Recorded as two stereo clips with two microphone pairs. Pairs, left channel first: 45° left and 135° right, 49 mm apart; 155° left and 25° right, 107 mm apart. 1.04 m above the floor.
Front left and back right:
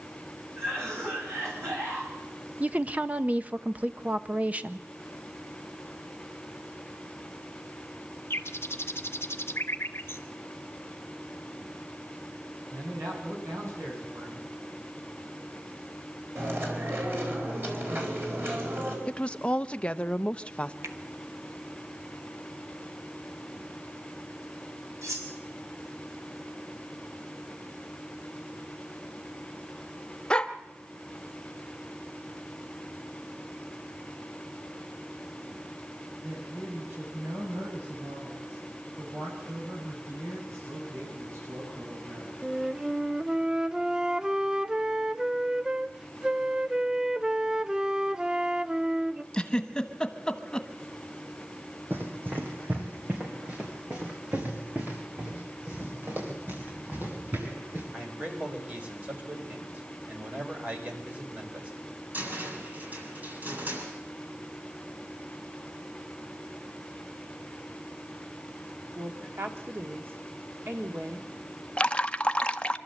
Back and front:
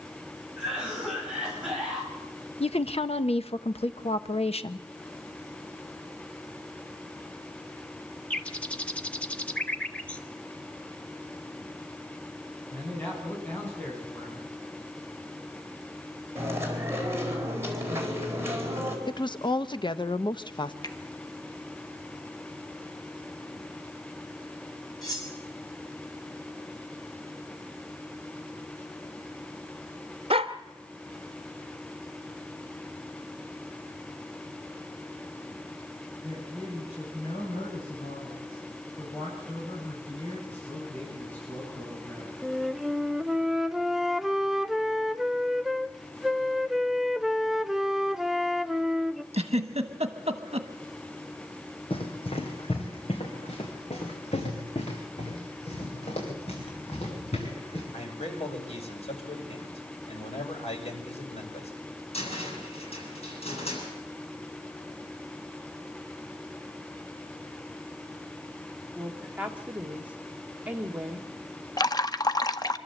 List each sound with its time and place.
0.6 s a cough: 110° right, 8 m
2.6 s a woman speaking: 165° left, 0.9 m
8.3 s a bird: 75° left, 0.9 m
12.7 s a man speaking: 130° right, 8 m
16.4 s chewing: 90° right, 4 m
19.1 s a woman speaking: 115° left, 0.7 m
20.8 s a finger snap: 155° right, 1.1 m
25.0 s cutlery clinking: 150° right, 4 m
30.3 s a dog barking: 30° right, 1.0 m
36.2 s a woman speaking: 165° right, 7.5 m
40.5 s a man speaking: 130° right, 9 m
42.4 s a flute: 105° right, 0.5 m
49.3 s a giggle: 35° right, 1.3 m
51.9 s running footsteps: straight behind, 3 m
57.9 s a man speaking: 165° left, 4.5 m
62.1 s a cupboard door: 175° left, 8 m
69.0 s a woman speaking: 105° right, 1.9 m
71.8 s dripping: 110° left, 0.6 m